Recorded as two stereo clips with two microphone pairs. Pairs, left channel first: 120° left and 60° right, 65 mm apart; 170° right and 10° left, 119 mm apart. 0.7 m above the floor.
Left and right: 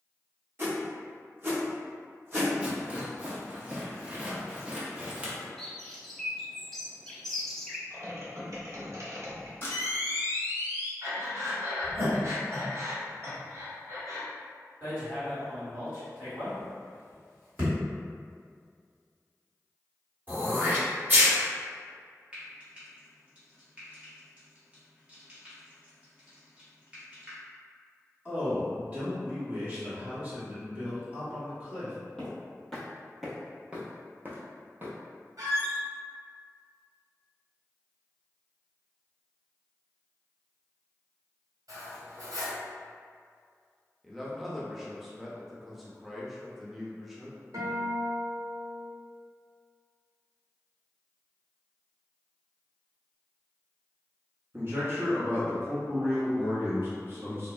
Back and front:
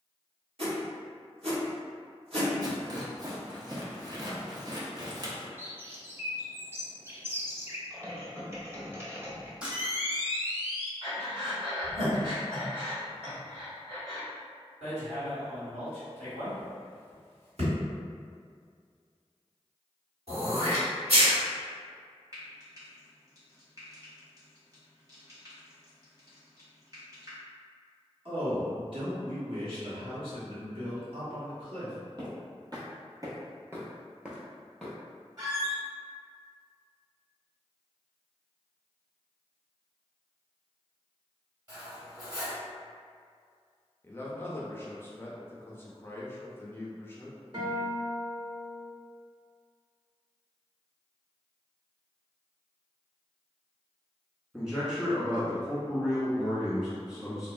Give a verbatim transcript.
Veg havoc on the mulch. Take one. Oh, don't we wish the house had been built up on the cliff? eleven other bishops met at the consecration of the new bishop. Conjecture about the corporeal organs of some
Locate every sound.
0.6 s a whoosh: 10° right, 1.2 m
2.6 s a rattle: 5° right, 0.6 m
5.6 s a bird: 35° left, 0.5 m
7.9 s typing on a keyboard: 50° right, 0.9 m
9.6 s a camera shutter: 90° left, 0.7 m
11.0 s breathing: 25° right, 1.4 m
14.8 s hammering: straight ahead, 1.5 m
20.3 s throat clearing: straight ahead, 1.4 m
22.3 s frying: 10° right, 0.9 m
28.2 s a man speaking: straight ahead, 1.4 m
32.2 s footsteps: 45° left, 1.1 m; by 34.9 s 85° right, 0.9 m
35.4 s a squeak: 45° right, 1.3 m
41.7 s cutlery clinking: 40° right, 1.2 m
44.0 s a man speaking: 140° right, 0.5 m
47.5 s a guitar: 35° right, 1.1 m
54.5 s a man speaking: 70° right, 1.2 m